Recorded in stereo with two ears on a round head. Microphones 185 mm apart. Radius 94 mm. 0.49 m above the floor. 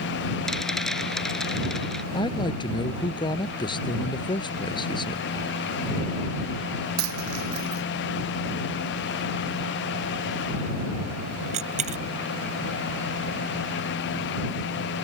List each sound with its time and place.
0.5 s a rattle: centre (ahead or behind)
2.1 s a woman speaking: 20° left (ahead or behind)
7.0 s a dropped coin: 70° right (ahead or behind)
11.5 s a dropped coin: 30° right (ahead or behind)